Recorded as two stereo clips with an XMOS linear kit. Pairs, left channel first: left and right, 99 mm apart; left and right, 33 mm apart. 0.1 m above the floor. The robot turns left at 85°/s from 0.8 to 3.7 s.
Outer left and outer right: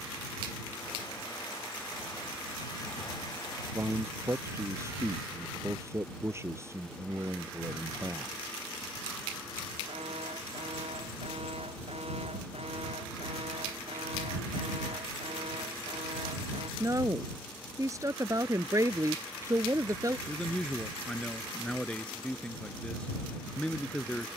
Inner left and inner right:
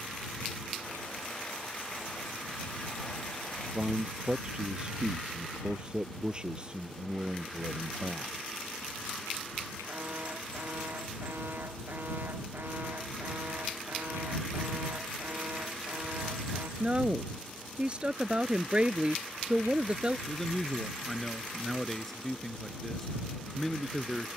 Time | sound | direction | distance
3.7 | a man speaking | 30° right (ahead or behind) | ?
9.9 | an alarm | 85° right | ?
16.8 | a woman speaking | 35° right (ahead or behind) | ?
20.3 | a man speaking | 10° left (ahead or behind) | ?